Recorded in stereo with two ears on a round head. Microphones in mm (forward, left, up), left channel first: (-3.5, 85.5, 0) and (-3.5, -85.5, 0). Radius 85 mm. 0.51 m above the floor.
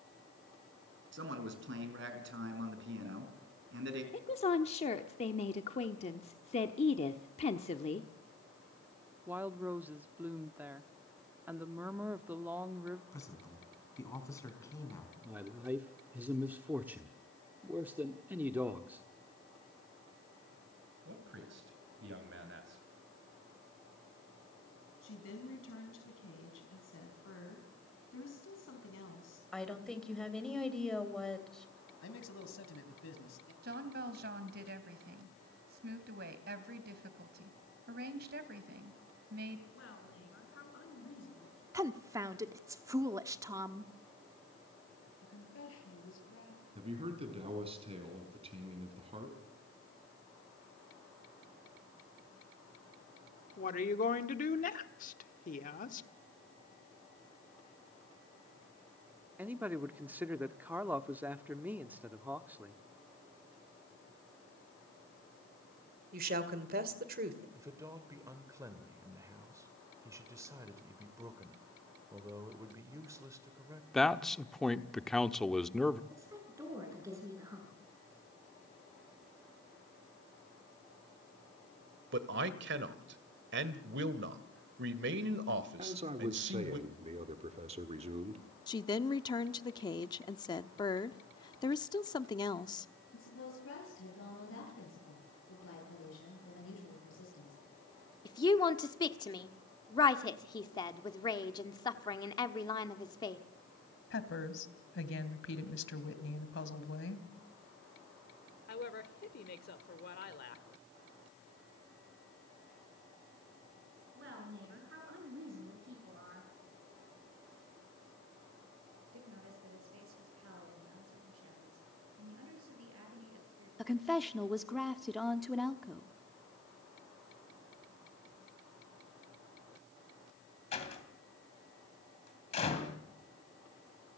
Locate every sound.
1.1 s a man speaking: 65° right (ahead or behind), 4.5 m
4.1 s a woman speaking: 35° left (ahead or behind), 1.0 m
9.3 s a woman speaking: 10° right (ahead or behind), 0.6 m
13.1 s a man speaking: 15° left (ahead or behind), 4.5 m
15.2 s a man speaking: 10° right (ahead or behind), 1.0 m
21.1 s a man speaking: 70° right (ahead or behind), 3.5 m
25.0 s a woman speaking: 75° left (ahead or behind), 4.5 m
29.5 s a woman speaking: 5° left (ahead or behind), 3 m
32.0 s a man speaking: 75° left (ahead or behind), 3.5 m
33.6 s a woman speaking: 55° right (ahead or behind), 2.5 m
39.7 s a woman speaking: 70° left (ahead or behind), 8 m
41.7 s a woman speaking: 15° right (ahead or behind), 0.9 m
45.2 s a woman speaking: 75° left (ahead or behind), 9 m
46.8 s a man speaking: 30° right (ahead or behind), 5 m
53.6 s a woman speaking: 45° left (ahead or behind), 1.4 m
59.4 s a man speaking: 10° right (ahead or behind), 0.8 m
66.1 s a woman speaking: 50° right (ahead or behind), 2 m
67.5 s a man speaking: 15° right (ahead or behind), 1.8 m
73.9 s a man speaking: centre (ahead or behind), 1.0 m
76.1 s a woman speaking: 15° right (ahead or behind), 8.5 m
82.1 s a man speaking: 65° right (ahead or behind), 1.9 m
85.8 s a man speaking: 35° right (ahead or behind), 1.5 m
88.7 s a woman speaking: 20° left (ahead or behind), 0.7 m
93.1 s a woman speaking: 75° left (ahead or behind), 9 m
98.2 s a woman speaking: 20° left (ahead or behind), 1.3 m
104.1 s a woman speaking: 70° left (ahead or behind), 3 m
108.7 s a woman speaking: 55° left (ahead or behind), 1.7 m
114.2 s a woman speaking: 65° right (ahead or behind), 7.5 m
119.1 s a woman speaking: 85° right, 8.5 m
123.8 s a woman speaking: centre (ahead or behind), 0.9 m
130.7 s a door slam: 35° left (ahead or behind), 3 m